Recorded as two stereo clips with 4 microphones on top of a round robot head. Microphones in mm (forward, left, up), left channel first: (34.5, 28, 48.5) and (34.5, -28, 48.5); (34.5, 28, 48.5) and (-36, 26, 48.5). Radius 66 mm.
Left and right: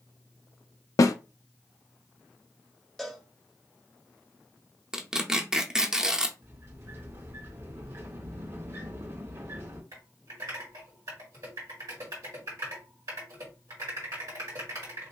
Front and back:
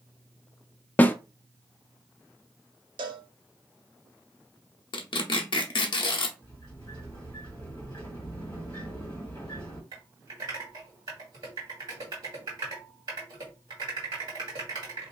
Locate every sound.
1.0 s a snare drum: 70° left, 0.5 m
3.0 s a cowbell: straight behind, 0.7 m
4.9 s tearing paper: 10° right, 0.9 m
6.4 s a sliding door: 65° right, 2 m
9.9 s typing on a keyboard: 130° right, 2.0 m